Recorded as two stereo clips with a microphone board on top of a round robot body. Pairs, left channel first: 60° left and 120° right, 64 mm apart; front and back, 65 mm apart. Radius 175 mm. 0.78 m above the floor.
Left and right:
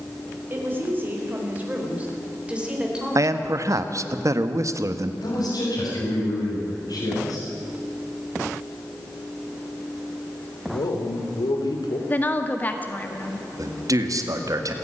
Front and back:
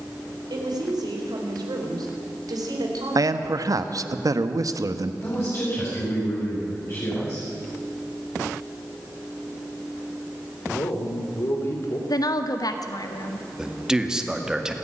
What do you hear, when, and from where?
0.5 s a woman speaking: 175° right, 4.5 m; by 4.2 s 150° left, 4 m
3.1 s a man speaking: 155° right, 1.2 m
5.2 s a man speaking: 50° left, 6.5 m
10.7 s a man speaking: 50° left, 3.5 m
12.1 s a woman speaking: straight ahead, 1.9 m
13.6 s a man speaking: 100° right, 2.5 m